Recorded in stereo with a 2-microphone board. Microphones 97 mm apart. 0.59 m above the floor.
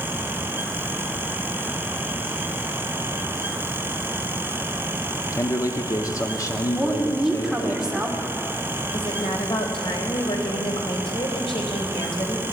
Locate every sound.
5.3 s a man speaking: 35° left (ahead or behind), 0.7 m
6.8 s a woman speaking: 5° right (ahead or behind), 1.8 m
8.9 s a woman speaking: 70° left (ahead or behind), 2.5 m